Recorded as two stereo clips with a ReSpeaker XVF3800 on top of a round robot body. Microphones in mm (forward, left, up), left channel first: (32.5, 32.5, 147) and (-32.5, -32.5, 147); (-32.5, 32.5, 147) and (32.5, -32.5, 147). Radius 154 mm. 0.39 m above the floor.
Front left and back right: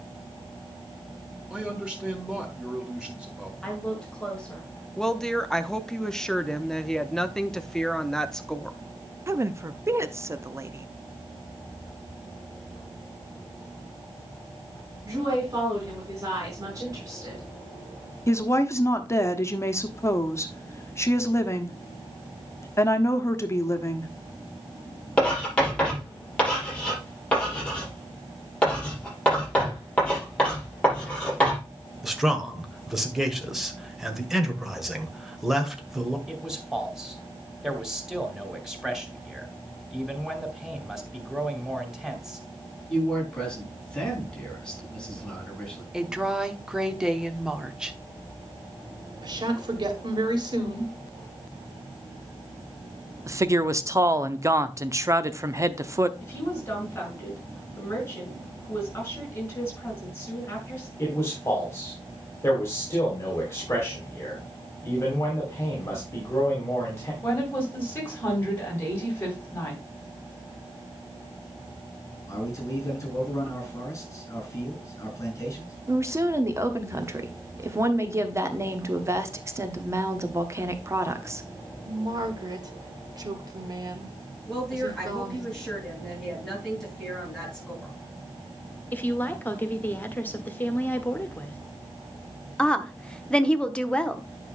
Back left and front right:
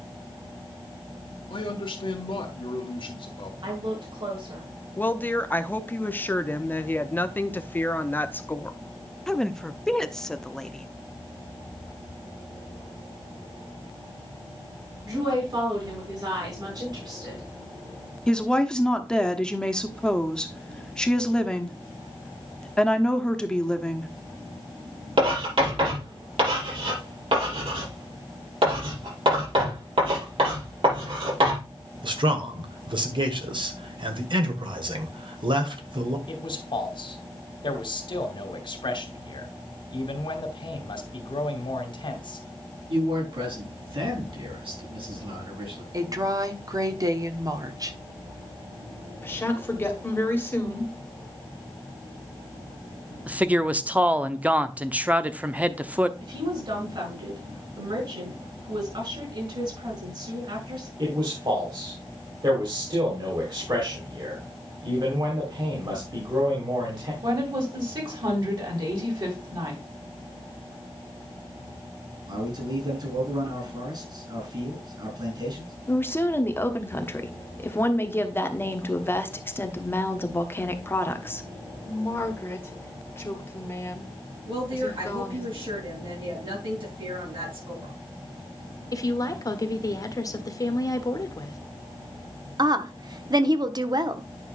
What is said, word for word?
I understand not your illusions about me. I looked closer. Well, dear, I hope you assured him that he had nothing to fear on that score. Heaven forbid, said the lady. Drouet followed him with his eyes, much interested. His wife is not dead, as you may suppose. She is living, and I know her to be living. The strong, the sagacious, and the enterprising left the lo- It was false. There was still no expression here, even when the pain must be growing more intense. You weren't present then, dearest, Missus Nodderich. A dry, gray day in March. I shan't forget them very soon. The figure was tall and gaunt and shrouded from head to foot. He was dumbfounded. The merchant, who was ushered into his presence soon after... It was false. There was still no expression here, even when the pain must be growing more intense. When it was the six hundred eighty-fifth night. Are we to leave them to overrun our forests, our fields, our plantations? We were soon in the open country, if one may give that name to a vast extent of mounds of volcanic products. Margaret, choked the man. Well, dear, I hope you assured him that he had nothing to fear on that score. If you like, I'll give you the address of the family I boarded with. Ah, then he will do well.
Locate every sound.
1.5 s a man speaking: 140° left, 1.8 m
3.6 s a woman speaking: 35° right, 2.5 m
5.0 s a woman speaking: 120° left, 0.9 m
9.3 s a woman speaking: 145° right, 0.9 m
15.0 s a woman speaking: 85° right, 4.5 m
18.3 s a woman speaking: 60° left, 1.4 m
25.2 s writing: 30° right, 6.5 m
32.0 s a man speaking: 50° right, 2.0 m
36.3 s a man speaking: 140° left, 2.5 m
42.9 s a man speaking: 35° right, 5 m
45.9 s a woman speaking: 55° right, 1.5 m
49.2 s a woman speaking: 160° right, 2.5 m
53.3 s a man speaking: 110° right, 0.9 m
56.2 s a woman speaking: 20° right, 5.5 m
61.0 s a man speaking: 15° right, 3 m
67.2 s a woman speaking: 20° right, 3.5 m
72.3 s a man speaking: 10° right, 5 m
75.9 s a woman speaking: 175° right, 1.5 m
81.8 s a woman speaking: 165° right, 2 m
84.5 s a woman speaking: 40° right, 6.5 m
88.9 s a woman speaking: 110° left, 1.6 m
92.6 s a woman speaking: 30° right, 1.1 m